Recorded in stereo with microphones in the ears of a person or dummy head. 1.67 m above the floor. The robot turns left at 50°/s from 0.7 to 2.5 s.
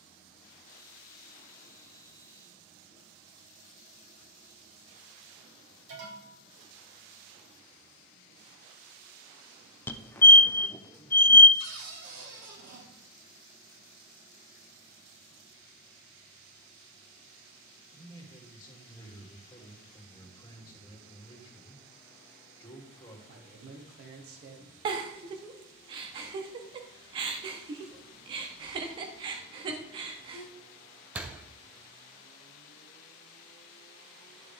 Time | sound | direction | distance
5.9 | an alarm | 75° right (ahead or behind) | 5.5 m
9.9 | a fire alarm | 10° left (ahead or behind) | 0.6 m
11.6 | a cupboard door | 65° right (ahead or behind) | 2.5 m
17.9 | a man speaking | 20° left (ahead or behind) | 3 m
23.3 | a man speaking | 45° right (ahead or behind) | 1.6 m
24.9 | a giggle | 30° right (ahead or behind) | 1.2 m
31.1 | a door slam | 10° right (ahead or behind) | 0.9 m